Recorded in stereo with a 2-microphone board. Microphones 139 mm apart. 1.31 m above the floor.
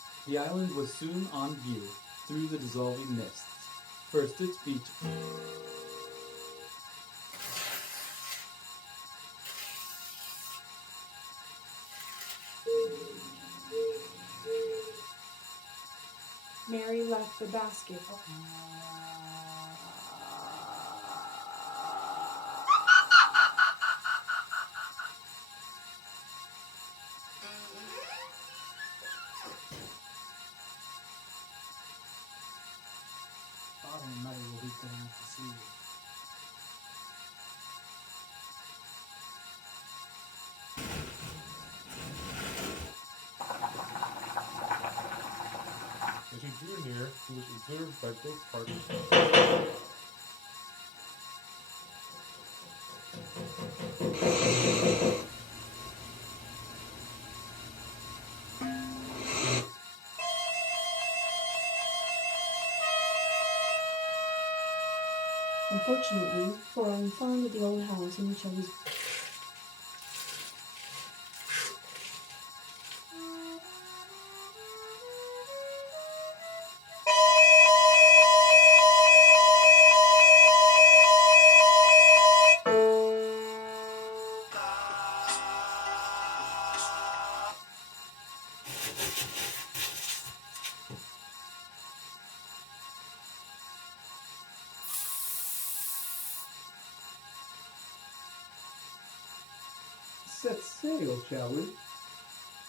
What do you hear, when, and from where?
0.3 s a man speaking: 30° left (ahead or behind), 0.7 m
5.0 s a guitar: 65° left (ahead or behind), 2 m
7.3 s tearing paper: 75° left (ahead or behind), 1.7 m
12.7 s a bird: 70° left (ahead or behind), 1.0 m
16.7 s a woman speaking: 45° left (ahead or behind), 0.8 m
18.3 s frying: 15° left (ahead or behind), 1.0 m
22.7 s a scream: centre (ahead or behind), 1.2 m
27.4 s a squeak: 15° right (ahead or behind), 1.1 m
29.7 s a gunshot: 50° left (ahead or behind), 1.7 m
33.8 s a man speaking: 20° left (ahead or behind), 1.1 m
40.8 s tearing paper: 65° left (ahead or behind), 2 m
43.4 s boiling: 65° left (ahead or behind), 0.8 m
46.3 s a man speaking: 50° right (ahead or behind), 0.7 m
48.7 s hammering: 50° left (ahead or behind), 1.0 m
54.1 s snoring: 70° left (ahead or behind), 1.6 m
58.6 s dishes clattering: 75° left (ahead or behind), 1.4 m
60.2 s an alarm: 15° left (ahead or behind), 0.6 m
62.8 s a trumpet: 50° left (ahead or behind), 1.7 m
65.7 s a woman speaking: 50° right (ahead or behind), 0.8 m
68.8 s crushing: 45° left (ahead or behind), 1.4 m
73.1 s a flute: 35° right (ahead or behind), 0.5 m
77.1 s an alarm: 20° left (ahead or behind), 0.9 m
82.7 s a piano: 15° left (ahead or behind), 1.1 m
84.5 s singing: 60° left (ahead or behind), 1.3 m
88.6 s crumpling: 50° left (ahead or behind), 1.6 m
94.8 s a hiss: centre (ahead or behind), 0.5 m
100.3 s a man speaking: 45° left (ahead or behind), 0.7 m